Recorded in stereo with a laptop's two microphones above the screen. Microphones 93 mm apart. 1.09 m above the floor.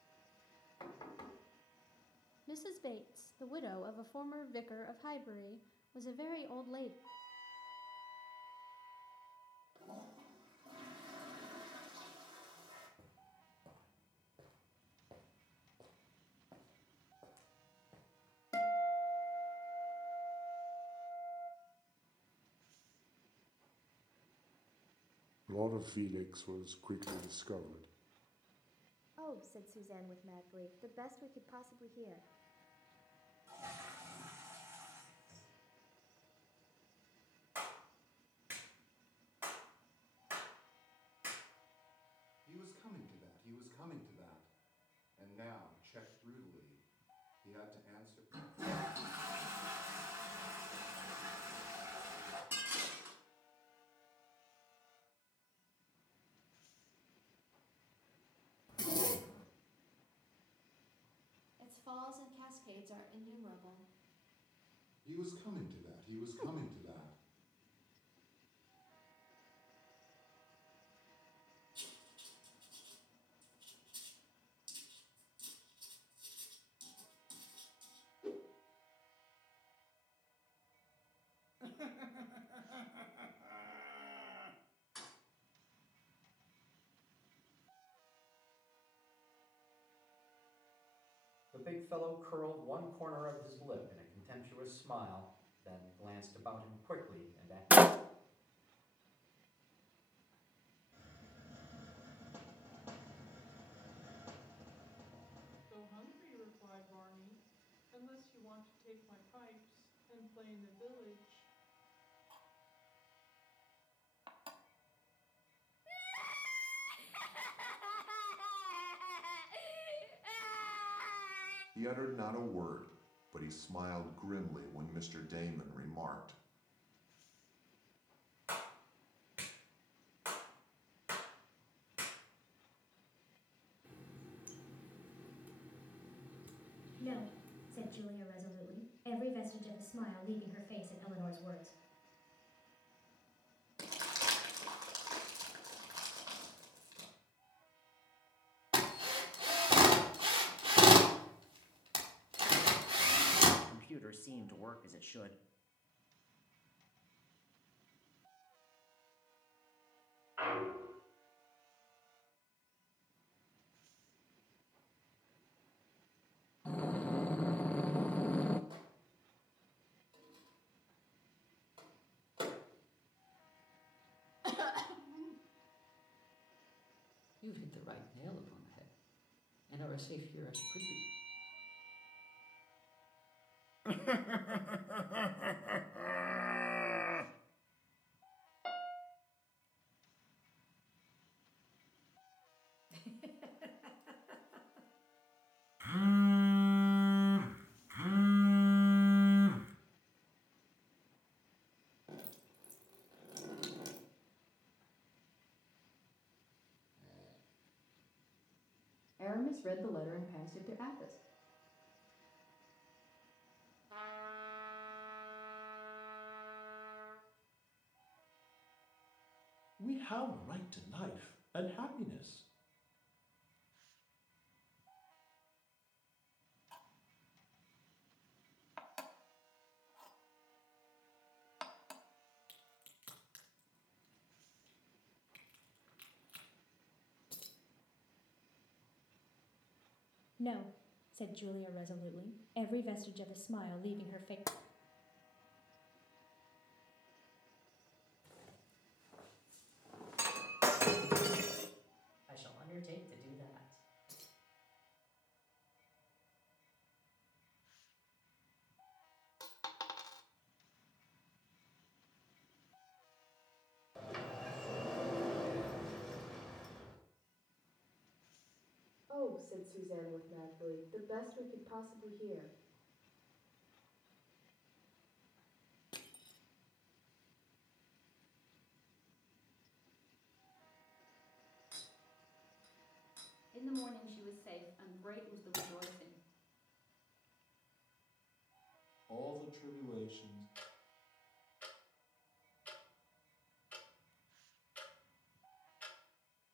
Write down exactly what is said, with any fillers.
Missus Bates, the widow of a former vicar of Highbury, was a very old lady. The blood of Felix was quickly discovered. Oh, said Suzanne with mad glee, the best we could possibly hear. He was coming to that, he was coming to that. And now, checked brutally, he had to answer. Its falls and cascades are innumerable. He was coming to that, he was coming to that. The big fellow curled one corner of his lip in a contemptuous smile, then glanced about him quickly and asked, "So hungry," replied Barney, "unless you want to take my pipes and play in the village." He uttered not a word, but he smiled grimly when Mister Damon remarked, "No," said Julia resolutely, every vestige of a smile leaving her face at Eleanor's words. Seemed to work as it should. You've hit the right nail upon the head, and are as safe here as you could be. Aramis read the letter and passed it to Athos. We have a right to life and happiness. No, said Julia resolutely, every vestige of a smile leaving her face. I shall undertake to do that. Oh, said Suzanne with mad glee, the best we could possibly hear. In the morning she was safe, and great was the rejoicing. All the tribulations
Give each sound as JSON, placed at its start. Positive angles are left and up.
{"t": 0.8, "sound": "knocking", "side_deg": 60, "distance_m": 2.0}
{"t": 2.5, "sound": "a woman speaking", "side_deg": 45, "distance_m": 0.7}
{"t": 7.0, "sound": "a trumpet", "side_deg": 40, "distance_m": 2.0}
{"t": 9.8, "sound": "a toilet flushing", "side_deg": -80, "distance_m": 3.0}
{"t": 13.0, "sound": "footsteps", "side_deg": -75, "distance_m": 3.5}
{"t": 18.5, "sound": "a guitar", "side_deg": 40, "distance_m": 2.5}
{"t": 25.5, "sound": "a man speaking", "side_deg": -55, "distance_m": 0.7}
{"t": 27.0, "sound": "a gunshot", "side_deg": -50, "distance_m": 1.0}
{"t": 29.2, "sound": "a woman speaking", "side_deg": -35, "distance_m": 0.7}
{"t": 33.5, "sound": "a toilet flushing", "side_deg": -30, "distance_m": 2.5}
{"t": 37.5, "sound": "a clap", "side_deg": -20, "distance_m": 6.0}
{"t": 42.5, "sound": "a man speaking", "side_deg": -20, "distance_m": 5.0}
{"t": 48.3, "sound": "a toilet flushing", "side_deg": -30, "distance_m": 4.5}
{"t": 52.5, "sound": "dishes clattering", "side_deg": -20, "distance_m": 6.0}
{"t": 58.7, "sound": "a zipper", "side_deg": 50, "distance_m": 1.2}
{"t": 61.6, "sound": "a woman speaking", "side_deg": -75, "distance_m": 2.0}
{"t": 65.0, "sound": "a man speaking", "side_deg": -80, "distance_m": 3.5}
{"t": 66.4, "sound": "a cat meowing", "side_deg": -10, "distance_m": 0.8}
{"t": 71.8, "sound": "writing", "side_deg": -60, "distance_m": 3.5}
{"t": 78.2, "sound": "a whoosh", "side_deg": -10, "distance_m": 1.1}
{"t": 81.6, "sound": "laughter", "side_deg": -45, "distance_m": 2.0}
{"t": 85.0, "sound": "a thud", "side_deg": 0, "distance_m": 5.5}
{"t": 91.5, "sound": "a man speaking", "side_deg": -25, "distance_m": 6.0}
{"t": 97.7, "sound": "a door slam", "side_deg": -15, "distance_m": 0.6}
{"t": 100.9, "sound": "a hiss", "side_deg": -20, "distance_m": 6.0}
{"t": 105.7, "sound": "a woman speaking", "side_deg": 15, "distance_m": 4.0}
{"t": 112.3, "sound": "cutlery clinking", "side_deg": -75, "distance_m": 1.1}
{"t": 115.9, "sound": "crying", "side_deg": 15, "distance_m": 0.6}
{"t": 121.8, "sound": "a man speaking", "side_deg": -45, "distance_m": 2.0}
{"t": 128.5, "sound": "a clap", "side_deg": -25, "distance_m": 3.5}
{"t": 133.8, "sound": "a running tap", "side_deg": -20, "distance_m": 1.9}
{"t": 137.0, "sound": "a woman speaking", "side_deg": 30, "distance_m": 5.5}
{"t": 143.8, "sound": "crumpling", "side_deg": -50, "distance_m": 2.5}
{"t": 148.7, "sound": "a drill", "side_deg": -85, "distance_m": 2.0}
{"t": 153.6, "sound": "a man speaking", "side_deg": 30, "distance_m": 1.5}
{"t": 160.4, "sound": "a clunk", "side_deg": -25, "distance_m": 4.5}
{"t": 166.7, "sound": "breathing", "side_deg": 20, "distance_m": 0.9}
{"t": 168.7, "sound": "a microwave", "side_deg": -70, "distance_m": 3.0}
{"t": 174.4, "sound": "a cough", "side_deg": -50, "distance_m": 1.3}
{"t": 177.4, "sound": "a man speaking", "side_deg": 65, "distance_m": 2.0}
{"t": 180.5, "sound": "a bell", "side_deg": -70, "distance_m": 2.5}
{"t": 183.8, "sound": "laughter", "side_deg": 15, "distance_m": 1.0}
{"t": 188.7, "sound": "a piano", "side_deg": 10, "distance_m": 1.1}
{"t": 192.9, "sound": "a giggle", "side_deg": -15, "distance_m": 1.3}
{"t": 195.8, "sound": "a phone buzzing", "side_deg": -30, "distance_m": 1.4}
{"t": 202.1, "sound": "dripping", "side_deg": -50, "distance_m": 1.9}
{"t": 207.0, "sound": "a squeak", "side_deg": -10, "distance_m": 4.5}
{"t": 209.2, "sound": "a woman speaking", "side_deg": 30, "distance_m": 1.7}
{"t": 213.9, "sound": "a trumpet", "side_deg": -60, "distance_m": 1.5}
{"t": 219.8, "sound": "a man speaking", "side_deg": 20, "distance_m": 1.4}
{"t": 226.7, "sound": "cutlery clinking", "side_deg": 0, "distance_m": 0.9}
{"t": 232.5, "sound": "a crack", "side_deg": -20, "distance_m": 2.5}
{"t": 237.3, "sound": "keys jangling", "side_deg": 75, "distance_m": 0.8}
{"t": 240.4, "sound": "a woman speaking", "side_deg": 75, "distance_m": 1.3}
{"t": 244.5, "sound": "tapping", "side_deg": 35, "distance_m": 0.7}
{"t": 248.2, "sound": "footsteps", "side_deg": 20, "distance_m": 5.5}
{"t": 250.2, "sound": "breaking glass", "side_deg": -30, "distance_m": 0.8}
{"t": 252.3, "sound": "a man speaking", "side_deg": -20, "distance_m": 6.0}
{"t": 254.1, "sound": "keys jangling", "side_deg": 0, "distance_m": 4.0}
{"t": 259.4, "sound": "a dropped coin", "side_deg": 45, "distance_m": 0.7}
{"t": 263.9, "sound": "a sliding door", "side_deg": 5, "distance_m": 3.0}
{"t": 269.1, "sound": "a woman speaking", "side_deg": -65, "distance_m": 4.5}
{"t": 275.9, "sound": "crushing", "side_deg": 55, "distance_m": 0.8}
{"t": 281.7, "sound": "a clink", "side_deg": 25, "distance_m": 5.5}
{"t": 283.5, "sound": "a woman speaking", "side_deg": 20, "distance_m": 2.5}
{"t": 285.5, "sound": "crumpling", "side_deg": -40, "distance_m": 3.0}
{"t": 289.1, "sound": "a man speaking", "side_deg": 65, "distance_m": 2.0}
{"t": 290.6, "sound": "ticking", "side_deg": 15, "distance_m": 1.4}